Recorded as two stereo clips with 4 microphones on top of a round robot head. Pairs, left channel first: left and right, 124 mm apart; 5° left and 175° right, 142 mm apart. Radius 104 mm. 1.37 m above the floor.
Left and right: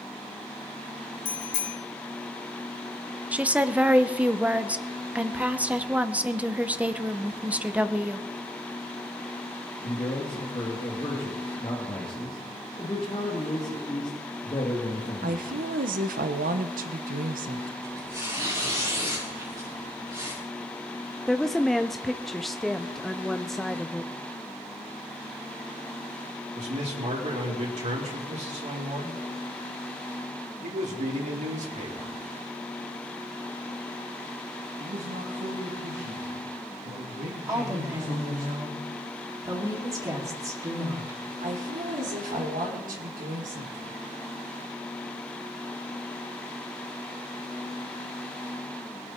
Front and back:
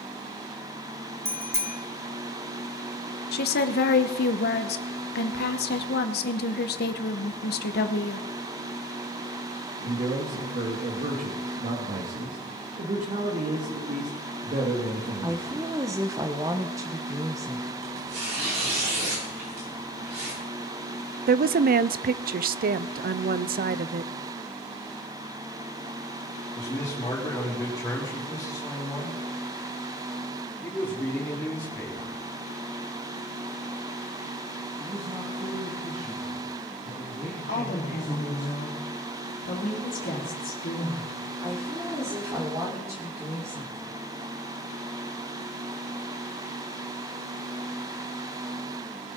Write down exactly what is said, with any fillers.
She said very few words and passed at once into her stateroom with Mister W. And girls are virgins, not vices. The brutality is at least better than anything. I feel as if I wanted to be doing something. There was a man's picture stamped on one side of it. Was Miss Margaret on good terms with Missus Langmore? He was reading a newspaper. He was not fully appreciative. All the people you know, but we as guests do not. I feel as if I wanted to be doing something.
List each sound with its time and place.
1.2 s a bicycle bell: 115° left, 3.5 m
3.3 s a woman speaking: 10° right, 1.0 m
9.8 s a man speaking: 155° left, 2 m
15.2 s a woman speaking: 100° right, 0.8 m
17.8 s tearing paper: 155° right, 9 m
21.3 s a woman speaking: straight behind, 0.6 m
26.6 s a man speaking: 65° right, 4.5 m
30.6 s a man speaking: 70° right, 3.5 m
34.8 s a man speaking: 105° right, 3 m
37.5 s a woman speaking: 35° right, 3 m
41.4 s a woman speaking: 100° right, 3.5 m